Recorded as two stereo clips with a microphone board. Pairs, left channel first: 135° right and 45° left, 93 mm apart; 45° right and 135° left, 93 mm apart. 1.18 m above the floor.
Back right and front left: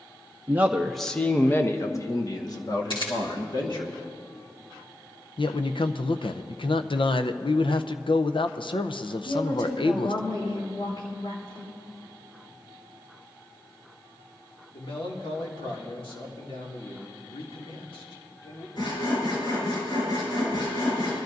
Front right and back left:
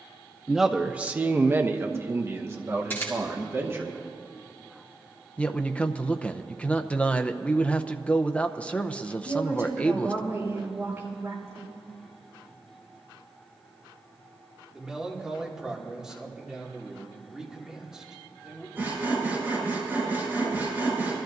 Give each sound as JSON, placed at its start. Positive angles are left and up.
{"t": 0.5, "sound": "a man speaking", "azimuth_deg": 50, "distance_m": 0.6}
{"t": 2.9, "sound": "a camera shutter", "azimuth_deg": -110, "distance_m": 2.5}
{"t": 5.4, "sound": "a man speaking", "azimuth_deg": -120, "distance_m": 0.6}
{"t": 9.2, "sound": "a woman speaking", "azimuth_deg": -165, "distance_m": 3.5}
{"t": 14.7, "sound": "a man speaking", "azimuth_deg": -140, "distance_m": 2.5}
{"t": 18.8, "sound": "sawing", "azimuth_deg": -160, "distance_m": 5.5}